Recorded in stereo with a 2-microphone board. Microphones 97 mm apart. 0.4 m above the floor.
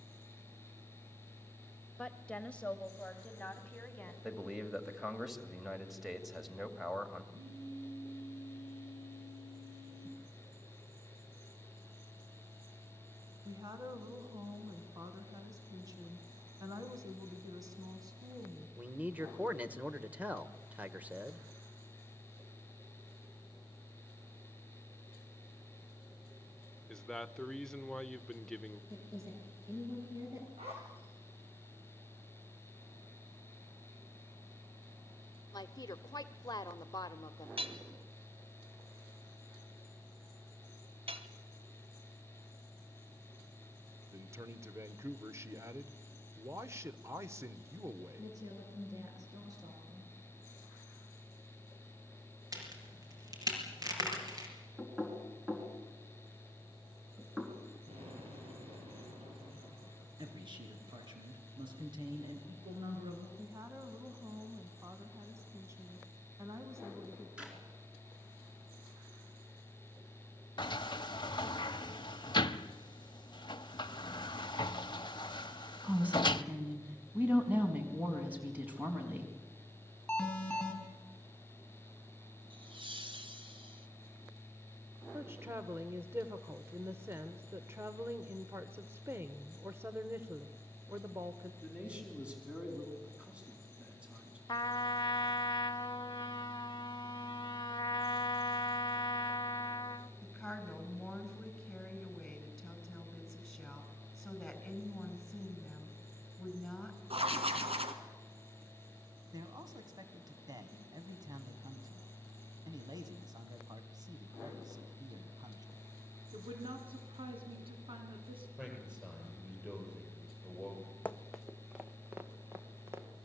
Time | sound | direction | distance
2.0 | a woman speaking | 10° left (ahead or behind) | 1.3 m
4.2 | a man speaking | centre (ahead or behind) | 2 m
7.3 | a phone buzzing | 40° right (ahead or behind) | 4.5 m
13.4 | a woman speaking | 35° right (ahead or behind) | 3 m
18.8 | a man speaking | 15° right (ahead or behind) | 1.2 m
26.9 | a man speaking | 5° left (ahead or behind) | 0.7 m
28.9 | a woman speaking | 30° right (ahead or behind) | 8.5 m
30.6 | a zipper | 90° right | 6.5 m
35.5 | a woman speaking | 45° left (ahead or behind) | 1.2 m
37.6 | hammering | 70° right (ahead or behind) | 1.8 m
44.1 | a man speaking | 30° right (ahead or behind) | 1.1 m
48.2 | a woman speaking | 40° right (ahead or behind) | 8 m
52.5 | a crack | 40° right (ahead or behind) | 5.5 m
54.8 | knocking | 10° right (ahead or behind) | 4 m
57.9 | an explosion | 85° right | 6 m
60.2 | a man speaking | 55° right (ahead or behind) | 5 m
63.4 | a woman speaking | 30° right (ahead or behind) | 3 m
67.4 | a clap | 10° right (ahead or behind) | 4.5 m
70.6 | a sliding door | 50° left (ahead or behind) | 0.8 m
75.8 | a woman speaking | 15° right (ahead or behind) | 4.5 m
80.1 | an alarm | 10° left (ahead or behind) | 5 m
82.5 | laughter | 60° right (ahead or behind) | 2 m
85.1 | a woman speaking | 25° right (ahead or behind) | 1.2 m
91.6 | a man speaking | 10° right (ahead or behind) | 4 m
94.5 | a trumpet | 50° left (ahead or behind) | 0.6 m
100.2 | a woman speaking | 5° left (ahead or behind) | 4.5 m
107.1 | writing | 85° right | 2 m
109.3 | a man speaking | 40° right (ahead or behind) | 2.5 m
116.3 | a woman speaking | 65° right (ahead or behind) | 4 m
118.6 | a man speaking | 10° right (ahead or behind) | 8.5 m
121.0 | running footsteps | 15° left (ahead or behind) | 1.0 m